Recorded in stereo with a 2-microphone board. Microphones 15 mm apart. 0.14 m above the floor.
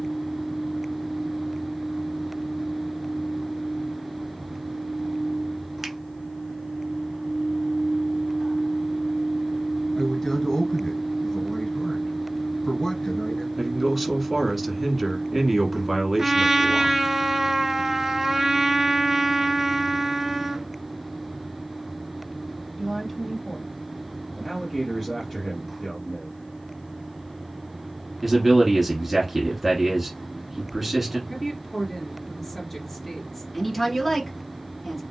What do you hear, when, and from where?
5.8 s a finger snap: 20° right (ahead or behind), 1.0 m
9.9 s a man speaking: 40° left (ahead or behind), 2 m
13.6 s a man speaking: 5° right (ahead or behind), 1.3 m
16.2 s a trumpet: 30° right (ahead or behind), 0.7 m
22.8 s a woman speaking: centre (ahead or behind), 2.5 m
24.4 s a man speaking: 15° left (ahead or behind), 2.5 m
28.2 s a man speaking: 10° right (ahead or behind), 1.3 m
31.3 s a woman speaking: 15° left (ahead or behind), 3 m
33.5 s a woman speaking: 5° left (ahead or behind), 1.8 m